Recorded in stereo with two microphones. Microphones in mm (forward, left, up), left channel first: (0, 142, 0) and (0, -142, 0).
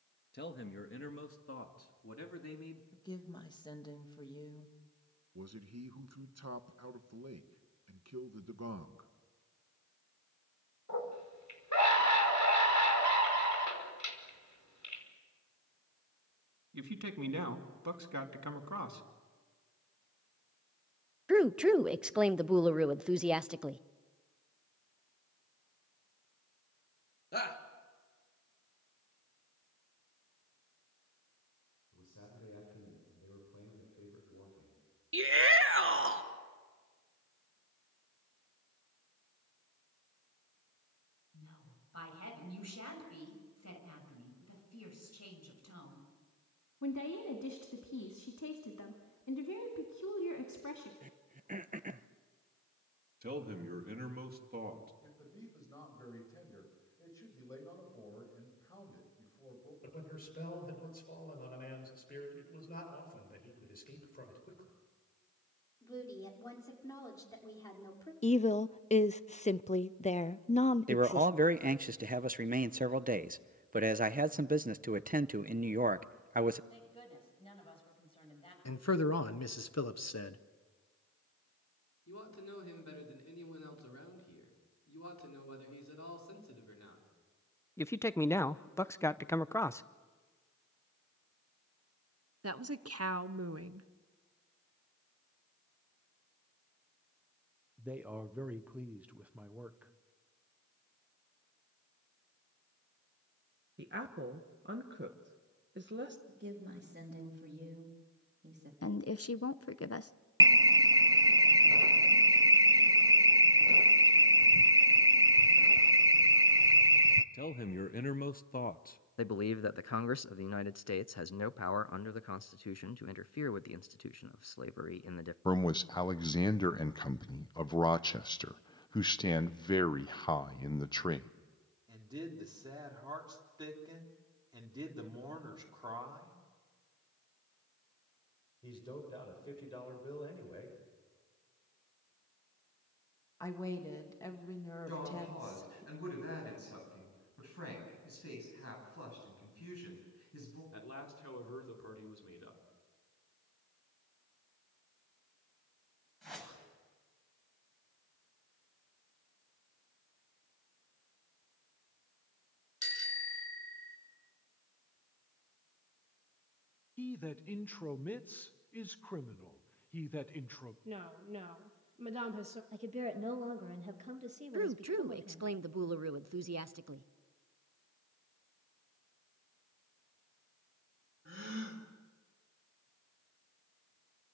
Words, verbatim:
Tell him your innermost thoughts, whatever they may be. Forgive my sending for you. Was it he who threw Top out of the lake and killed the Dagong? If you take me now, Buck's got to come across. True, true, exclaimed the Boolaroo enthusiastically. Ah! It was Saturday afternoon, and they were playing their favorite war game. Yeah! No, by heaven, you shan't be, said Anthony, with a fierce change of tone. When Diana dished the peas, she tasted them, and a very peculiar expression. Tell him your innermost thought. If the beef is not very tender, it should be laid on a board and pounded before broken. But when her spell had once fallen on a man's spirit, it was not often that he could escape from it quickly. Rudy at once acknowledged that we had no privilege. Evil is simply there, non-existent. They were all very anxious to have us remain several days, but as I had some business to attend to in New York, I was... Thank goodness, none of us were concerned in that. And further on, Missus Phillips said, You ought to know him better than anyone else around here. You ought to know whether he's at all sensitive or not. If you take me now, Buck's got to come across. That was a cow mooing. They are very pleased with my work. The apple, uncooked, is less... Forgive my sending for you, he said. And if she won't forgive us... Tell him your innermost thoughts. They believe that the Congress of the United States has no power under the Constitution to interfere with the institution of slavery in the different... Firm was Alexander and Company of Rochester, who stand very high in the tree. And did the sad hearts thicken, and did the mourners cry? He's doped out a fifty dollar bill anyway. I waited, every nerve John tense. Paused, and would have added something, but Frank, his face half flushed in confusion, his voice... At last, however, the party was made up. He that intromits is criminal. He that intro... No, no. Madame has... I could bear it no longer and have come to see what has become of him. True, true, exclaimed the Boolaroo enthusiastically.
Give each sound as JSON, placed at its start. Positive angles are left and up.
{"t": 0.3, "sound": "a man speaking", "side_deg": 35, "distance_m": 1.6}
{"t": 2.9, "sound": "a woman speaking", "side_deg": 15, "distance_m": 2.0}
{"t": 5.3, "sound": "a man speaking", "side_deg": -65, "distance_m": 1.4}
{"t": 10.9, "sound": "a scream", "side_deg": 85, "distance_m": 5.5}
{"t": 16.7, "sound": "a man speaking", "side_deg": -80, "distance_m": 2.5}
{"t": 21.3, "sound": "a woman speaking", "side_deg": -5, "distance_m": 0.6}
{"t": 27.3, "sound": "a shout", "side_deg": 35, "distance_m": 2.5}
{"t": 31.9, "sound": "a man speaking", "side_deg": 80, "distance_m": 5.5}
{"t": 35.1, "sound": "a shout", "side_deg": -45, "distance_m": 1.5}
{"t": 41.3, "sound": "a woman speaking", "side_deg": 65, "distance_m": 7.0}
{"t": 46.8, "sound": "a woman speaking", "side_deg": 80, "distance_m": 2.5}
{"t": 51.0, "sound": "throat clearing", "side_deg": -25, "distance_m": 0.8}
{"t": 53.2, "sound": "a man speaking", "side_deg": -30, "distance_m": 3.0}
{"t": 55.0, "sound": "a man speaking", "side_deg": 10, "distance_m": 9.5}
{"t": 59.8, "sound": "a man speaking", "side_deg": 30, "distance_m": 6.5}
{"t": 65.8, "sound": "a woman speaking", "side_deg": 10, "distance_m": 5.0}
{"t": 68.2, "sound": "a woman speaking", "side_deg": 25, "distance_m": 0.6}
{"t": 70.9, "sound": "a man speaking", "side_deg": -30, "distance_m": 0.7}
{"t": 76.7, "sound": "a woman speaking", "side_deg": 20, "distance_m": 8.5}
{"t": 78.7, "sound": "a man speaking", "side_deg": 65, "distance_m": 1.1}
{"t": 82.1, "sound": "a man speaking", "side_deg": 70, "distance_m": 5.0}
{"t": 87.8, "sound": "a man speaking", "side_deg": 10, "distance_m": 0.6}
{"t": 92.4, "sound": "a woman speaking", "side_deg": -55, "distance_m": 1.0}
{"t": 97.8, "sound": "a man speaking", "side_deg": -5, "distance_m": 1.2}
{"t": 103.8, "sound": "a woman speaking", "side_deg": -40, "distance_m": 1.5}
{"t": 106.3, "sound": "a woman speaking", "side_deg": -35, "distance_m": 3.5}
{"t": 108.8, "sound": "a woman speaking", "side_deg": 55, "distance_m": 0.8}
{"t": 110.4, "sound": "an alarm", "side_deg": -15, "distance_m": 0.5}
{"t": 117.3, "sound": "a man speaking", "side_deg": 30, "distance_m": 0.7}
{"t": 119.2, "sound": "a man speaking", "side_deg": 65, "distance_m": 0.5}
{"t": 125.5, "sound": "a man speaking", "side_deg": 15, "distance_m": 0.7}
{"t": 131.9, "sound": "a man speaking", "side_deg": -15, "distance_m": 4.0}
{"t": 138.6, "sound": "a man speaking", "side_deg": 15, "distance_m": 8.0}
{"t": 143.4, "sound": "a woman speaking", "side_deg": 10, "distance_m": 2.0}
{"t": 144.9, "sound": "a woman speaking", "side_deg": 55, "distance_m": 9.5}
{"t": 150.7, "sound": "a man speaking", "side_deg": 65, "distance_m": 4.0}
{"t": 156.2, "sound": "a whoosh", "side_deg": 0, "distance_m": 9.5}
{"t": 162.8, "sound": "a bicycle bell", "side_deg": 55, "distance_m": 4.5}
{"t": 167.0, "sound": "a man speaking", "side_deg": 5, "distance_m": 1.1}
{"t": 170.8, "sound": "a woman speaking", "side_deg": -25, "distance_m": 2.0}
{"t": 172.7, "sound": "a woman speaking", "side_deg": -25, "distance_m": 2.0}
{"t": 174.5, "sound": "a woman speaking", "side_deg": -65, "distance_m": 0.7}
{"t": 181.2, "sound": "a gasp", "side_deg": -45, "distance_m": 3.5}